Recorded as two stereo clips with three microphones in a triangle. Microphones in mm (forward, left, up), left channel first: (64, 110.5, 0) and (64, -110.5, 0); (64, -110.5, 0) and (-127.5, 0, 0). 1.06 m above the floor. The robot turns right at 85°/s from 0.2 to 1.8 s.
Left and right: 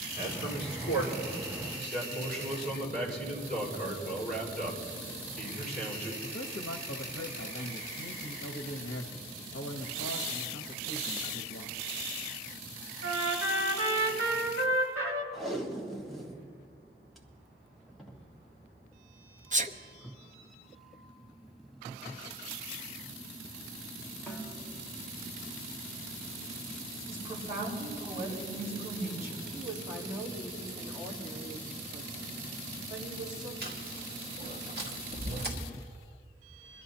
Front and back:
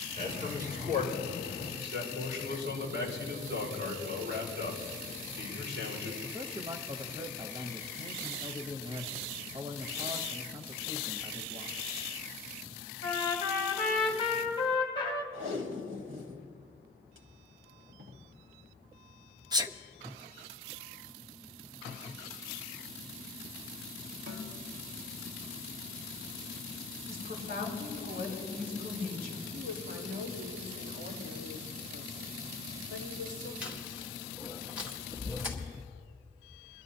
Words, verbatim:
As for Missus Gordon, she sat motionless on the backseat of the dog cart, well wrapped up, eating her sandwiches. The first remark of the critical language came from the elderly nurse, following a pause in the conversation of his watch. He's profoundly poetic in his per nature. He was by no means an ordinary person, but he was so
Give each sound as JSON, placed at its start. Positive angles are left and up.
{"t": 0.2, "sound": "a man speaking", "azimuth_deg": 40, "distance_m": 5.0}
{"t": 6.2, "sound": "a man speaking", "azimuth_deg": 90, "distance_m": 0.8}
{"t": 13.0, "sound": "a trumpet", "azimuth_deg": -100, "distance_m": 1.8}
{"t": 15.3, "sound": "tape being pulled", "azimuth_deg": 180, "distance_m": 1.4}
{"t": 19.5, "sound": "a sneeze", "azimuth_deg": -140, "distance_m": 0.7}
{"t": 24.3, "sound": "a snare drum", "azimuth_deg": 175, "distance_m": 2.0}
{"t": 27.1, "sound": "a woman speaking", "azimuth_deg": -165, "distance_m": 4.5}
{"t": 29.5, "sound": "a woman speaking", "azimuth_deg": -175, "distance_m": 3.0}
{"t": 33.6, "sound": "chewing", "azimuth_deg": -125, "distance_m": 1.9}